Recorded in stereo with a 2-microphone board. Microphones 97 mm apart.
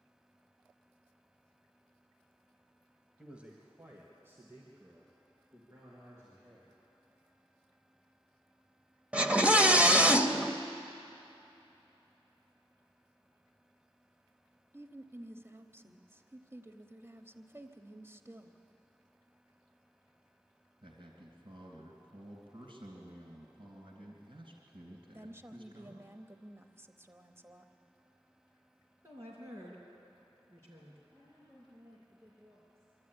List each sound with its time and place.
3.2 s a man speaking: 10° right (ahead or behind), 1.4 m; by 6.8 s 30° right (ahead or behind), 6 m
9.1 s a scream: 15° right (ahead or behind), 1.0 m
14.7 s a woman speaking: 25° right (ahead or behind), 1.0 m
20.8 s a man speaking: 55° right (ahead or behind), 3 m
25.1 s a woman speaking: 25° right (ahead or behind), 0.9 m
29.0 s a woman speaking: 30° right (ahead or behind), 4 m
31.1 s a woman speaking: 20° right (ahead or behind), 6.5 m